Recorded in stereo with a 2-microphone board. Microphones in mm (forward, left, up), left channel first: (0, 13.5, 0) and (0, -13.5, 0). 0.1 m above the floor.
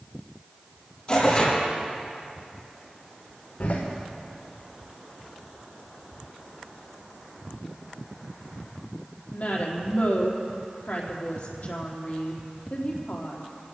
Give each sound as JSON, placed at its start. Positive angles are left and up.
{"t": 1.1, "sound": "tearing paper", "side_deg": 40, "distance_m": 5.5}
{"t": 3.6, "sound": "a door slam", "side_deg": 80, "distance_m": 5.5}
{"t": 9.3, "sound": "a woman speaking", "side_deg": 65, "distance_m": 4.0}